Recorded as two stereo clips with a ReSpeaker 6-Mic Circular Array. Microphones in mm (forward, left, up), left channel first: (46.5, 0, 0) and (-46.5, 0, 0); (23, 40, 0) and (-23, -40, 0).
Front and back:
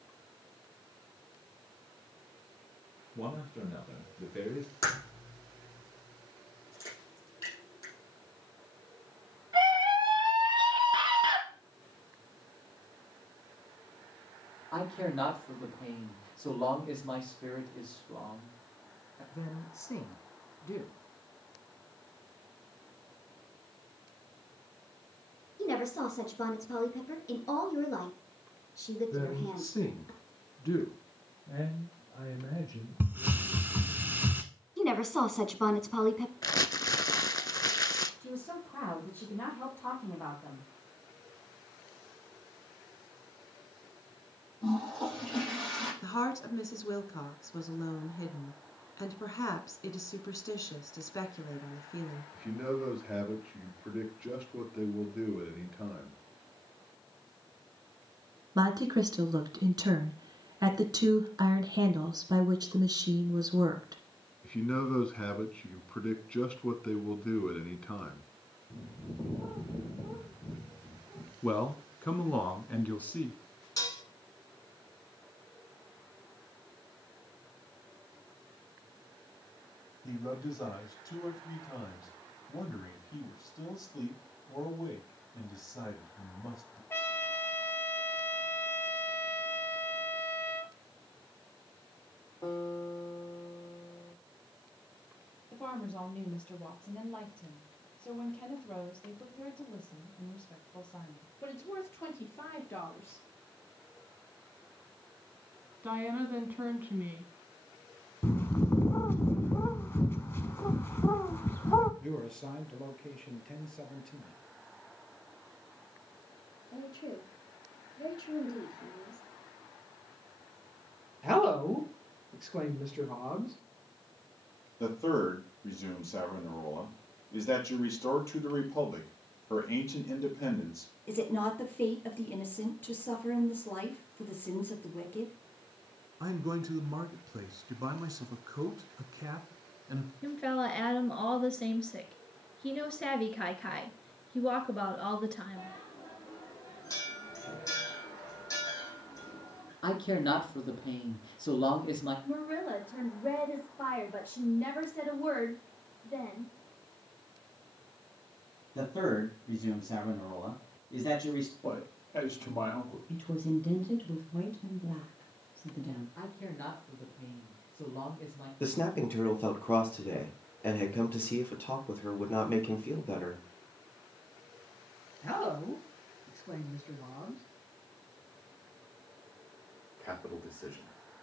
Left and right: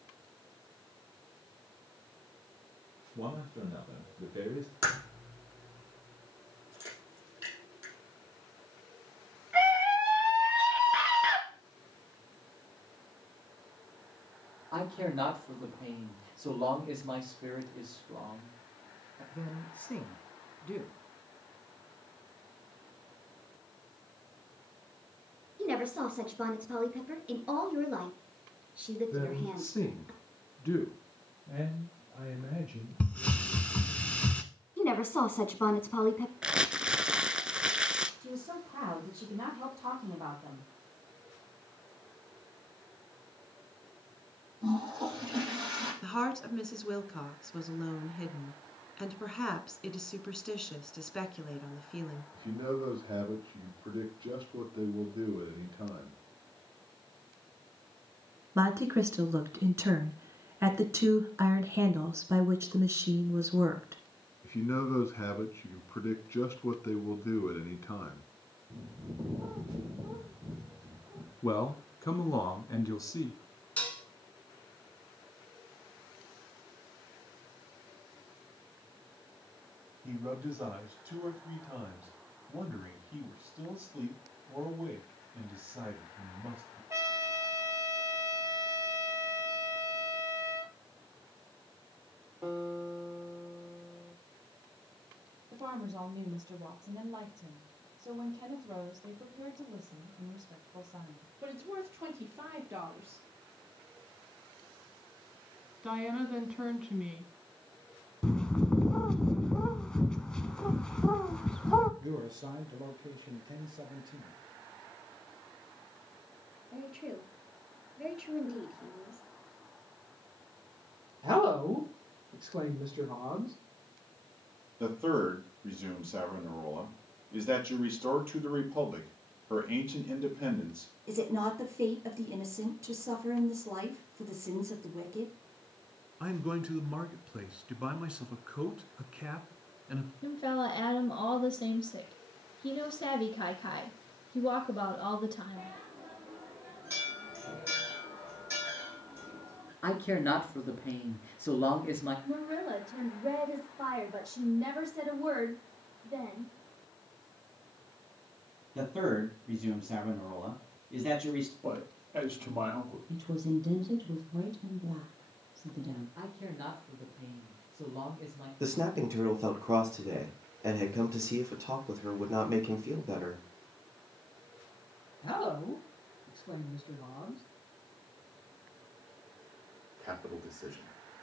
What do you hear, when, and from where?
3.1 s a man speaking: 85° right, 3 m
4.8 s a crack: 55° right, 4.5 m
9.5 s a scream: 165° left, 2 m
14.7 s a man speaking: 80° right, 6 m
19.3 s a man speaking: 5° left, 1.2 m
25.6 s a woman speaking: 45° right, 3 m
29.1 s a man speaking: 20° left, 1.7 m
31.5 s a man speaking: 40° right, 4 m
33.0 s a hiss: 125° left, 0.9 m
34.8 s a woman speaking: 85° left, 1.2 m
36.4 s crumpling: 40° right, 0.5 m
38.2 s a woman speaking: 70° right, 5.5 m
44.6 s a toilet flushing: 85° right, 6.5 m
46.0 s a woman speaking: 20° right, 1.4 m
52.3 s a man speaking: 100° right, 3.5 m
58.5 s a woman speaking: 170° right, 1.7 m
64.4 s a man speaking: 65° left, 1.4 m
68.7 s a bird: 65° right, 3 m
71.4 s a man speaking: 60° left, 1.3 m
73.8 s dishes clattering: 5° right, 1.2 m
80.0 s a man speaking: 50° right, 4.5 m
86.9 s a trumpet: 65° right, 0.7 m
92.4 s a guitar: 55° right, 5 m
95.5 s a woman speaking: 75° right, 4 m
101.4 s a woman speaking: 60° right, 3.5 m
105.8 s a woman speaking: 175° left, 1.0 m
108.2 s a bird: 10° right, 0.8 m
112.0 s a man speaking: 85° right, 3 m
116.7 s a woman speaking: 40° right, 3 m
121.2 s a woman speaking: 95° right, 3 m
124.8 s a man speaking: 55° right, 4 m
131.1 s a woman speaking: 65° right, 3 m
136.2 s a man speaking: 165° left, 1.4 m
140.2 s a woman speaking: 80° left, 2 m
145.6 s a bell: 55° right, 4 m
149.8 s a man speaking: straight ahead, 2 m
152.2 s a woman speaking: 70° right, 4.5 m
158.8 s a man speaking: 45° right, 4.5 m
161.6 s a man speaking: 55° right, 4.5 m
163.1 s a woman speaking: 75° right, 4 m
166.2 s a man speaking: 65° right, 3 m
168.6 s a man speaking: 65° right, 3 m
175.2 s a woman speaking: 55° left, 3 m
180.0 s a man speaking: 65° right, 7.5 m